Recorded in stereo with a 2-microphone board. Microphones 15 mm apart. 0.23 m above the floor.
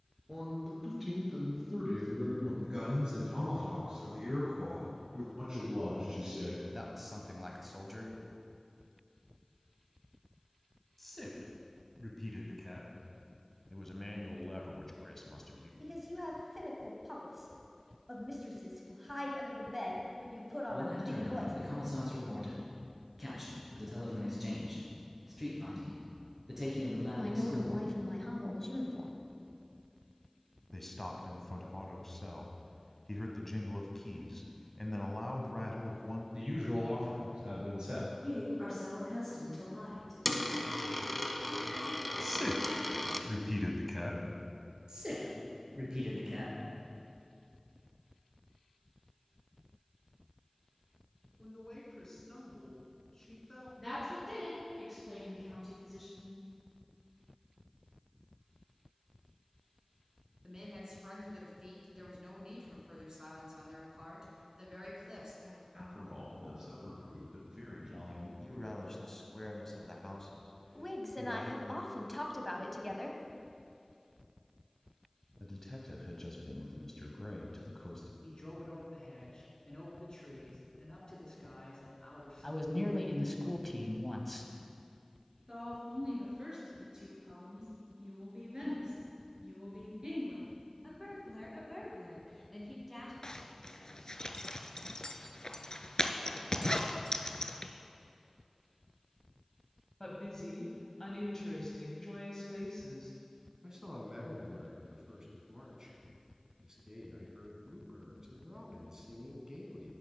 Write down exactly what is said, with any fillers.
On the fifteenth and thirtieth of every month, guns and tomahawks of the Iroquois. With much obliged, he said. That was something like a soldier. Sick, repeated the captain. It was a manual lever which Chris must have used. Because you have finical puppets of mistresses who hide under the bed when you put on All a big internal. noise. The Commissant's reported. Captured with the telephone exchange. Street party. The taking of the landing I know school. The wife in my Humboldt's uniform. They stopped in front of Otto's cell. He heard the jingle of keys, and then a loud rattle of one... The usual offerings have been set. You are so accustomed to light. Sick, repeated the captain. Sick, repeated the captain. When the waitress stumbled, she fell. That's what did it, explained the county physician. The men had sprung to their feet. There was no need for further silence on their part. The very cliffs kept... After all, the supper proved a very jolly meal. You relish the squareness of the houses. Wiggs and I have often talked about it together. A detective had just been with Mister Gray to the coast. He drove it over the hedge, and over the trees, and up to the skies, and out of sight. I was nearly in the school team once. Solve only the first of the two problems. You will be Venice. You will be England. A burglar, a burglar. Then he dashed... But busy, uninteresting, joyous faces. I saw a meadowlark on the first of March. Next day I heard bluebirds and robins singing gaily.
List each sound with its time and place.
0.3 s a man speaking: 20° right (ahead or behind), 3.5 m; by 2.5 s 10° left (ahead or behind), 5.5 m
2.6 s a man speaking: 65° right (ahead or behind), 4 m
5.3 s a man speaking: 55° right (ahead or behind), 2 m
6.7 s a man speaking: 15° right (ahead or behind), 0.9 m
11.0 s a man speaking: 10° left (ahead or behind), 1.4 m
13.7 s a man speaking: 20° left (ahead or behind), 1.1 m
15.8 s a woman speaking: 10° right (ahead or behind), 1.2 m
20.7 s a man speaking: 10° right (ahead or behind), 3.5 m
27.2 s a woman speaking: 25° left (ahead or behind), 1.1 m
30.7 s a man speaking: 15° left (ahead or behind), 1.2 m
36.3 s a man speaking: 60° right (ahead or behind), 3.5 m
38.2 s a woman speaking: 10° right (ahead or behind), 3 m
40.2 s a dropped coin: centre (ahead or behind), 0.6 m
42.2 s a man speaking: centre (ahead or behind), 1.2 m
44.9 s a man speaking: 50° right (ahead or behind), 3.5 m
51.4 s a woman speaking: 20° left (ahead or behind), 2.5 m
53.8 s a woman speaking: centre (ahead or behind), 4 m
60.4 s a woman speaking: 45° right (ahead or behind), 3 m
65.7 s a man speaking: 40° right (ahead or behind), 3 m
68.4 s a man speaking: 25° left (ahead or behind), 1.3 m
70.8 s a woman speaking: 5° left (ahead or behind), 1.0 m
75.4 s a man speaking: 20° left (ahead or behind), 1.0 m
78.2 s a man speaking: 60° left (ahead or behind), 2 m
82.4 s a man speaking: centre (ahead or behind), 1.0 m
85.5 s a woman speaking: 45° right (ahead or behind), 4 m
90.8 s a woman speaking: centre (ahead or behind), 1.3 m
93.2 s a zipper: 55° left (ahead or behind), 0.6 m
100.0 s a woman speaking: 20° left (ahead or behind), 1.5 m
103.6 s a man speaking: 40° right (ahead or behind), 1.8 m